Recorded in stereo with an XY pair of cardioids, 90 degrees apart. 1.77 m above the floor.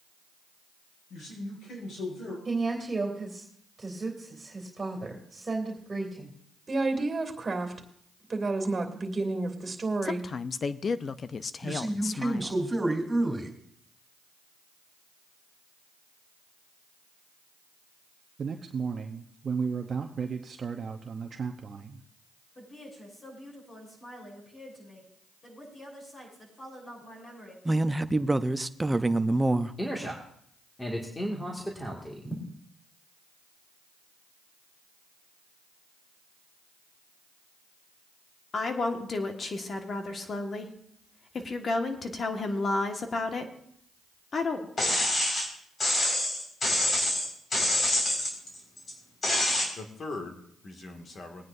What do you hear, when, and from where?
1.1 s a man speaking: 65° left, 5.5 m
2.5 s a woman speaking: 25° right, 3 m
6.7 s a woman speaking: 30° right, 2.5 m
10.0 s a woman speaking: 45° left, 0.7 m
11.6 s a man speaking: 15° right, 4.5 m
18.4 s a man speaking: 45° right, 0.9 m
22.6 s a woman speaking: 30° left, 7.5 m
27.6 s a man speaking: 15° right, 0.7 m
29.8 s a man speaking: 10° left, 2 m
32.2 s a thud: 20° left, 4 m
38.5 s a woman speaking: 45° left, 1.7 m
44.8 s breaking glass: 45° left, 4.5 m
49.8 s a man speaking: 45° left, 2 m